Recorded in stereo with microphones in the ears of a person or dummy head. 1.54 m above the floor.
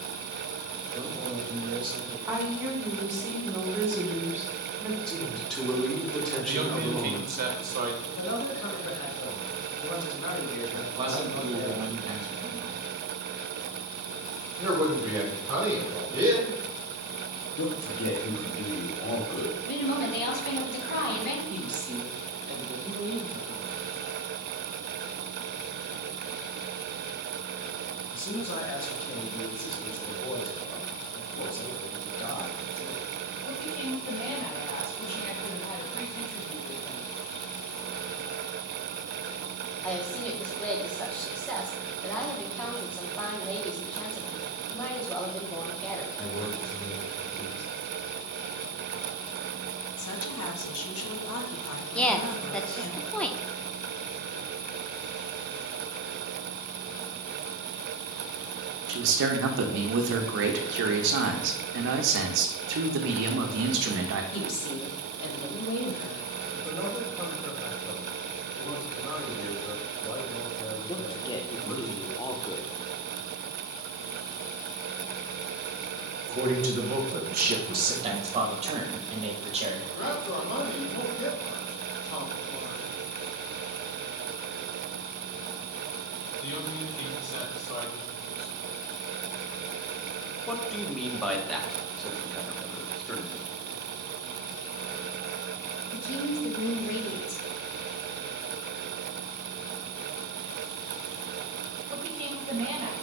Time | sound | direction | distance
0.9 | a man speaking | 20° right (ahead or behind) | 0.9 m
2.3 | a woman speaking | 5° right (ahead or behind) | 0.8 m
5.1 | a man speaking | 10° left (ahead or behind) | 1.0 m
6.5 | a man speaking | 45° right (ahead or behind) | 0.7 m
8.1 | a man speaking | 70° left (ahead or behind) | 1.6 m
10.7 | a man speaking | 25° right (ahead or behind) | 0.9 m
14.6 | a man speaking | 15° right (ahead or behind) | 1.2 m
17.6 | a man speaking | 75° left (ahead or behind) | 1.0 m
19.6 | a woman speaking | 50° left (ahead or behind) | 1.4 m
21.5 | a woman speaking | 30° right (ahead or behind) | 0.9 m
28.1 | a man speaking | 45° left (ahead or behind) | 1.0 m
33.4 | a woman speaking | 50° left (ahead or behind) | 1.7 m
39.8 | a woman speaking | 15° left (ahead or behind) | 1.0 m
46.2 | a man speaking | 50° left (ahead or behind) | 1.2 m
50.0 | a woman speaking | 75° left (ahead or behind) | 0.9 m
52.0 | a woman speaking | 5° left (ahead or behind) | 0.5 m
58.9 | a man speaking | 55° right (ahead or behind) | 0.5 m
64.3 | a woman speaking | 85° left | 1.9 m
66.5 | a man speaking | 25° left (ahead or behind) | 0.9 m
70.9 | a man speaking | 20° left (ahead or behind) | 0.6 m
76.3 | a man speaking | 40° right (ahead or behind) | 0.8 m
78.0 | a man speaking | 30° right (ahead or behind) | 0.9 m
79.9 | a man speaking | 80° left | 1.7 m
86.4 | a man speaking | 60° left (ahead or behind) | 1.5 m
90.5 | a man speaking | 5° left (ahead or behind) | 0.7 m
95.9 | a woman speaking | 80° left | 1.3 m
101.9 | a woman speaking | 30° right (ahead or behind) | 1.0 m